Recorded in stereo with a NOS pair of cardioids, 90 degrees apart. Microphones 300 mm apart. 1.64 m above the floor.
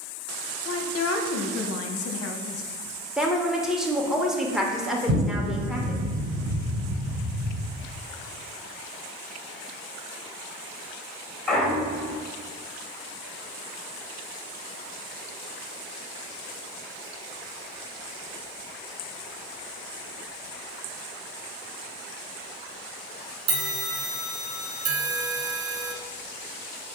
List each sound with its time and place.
0.7 s a woman speaking: 55° left, 0.6 m
3.2 s a woman speaking: straight ahead, 0.8 m
5.1 s an explosion: 45° right, 1.8 m
11.5 s a clunk: 5° left, 1.2 m
23.5 s a bell: 60° right, 0.7 m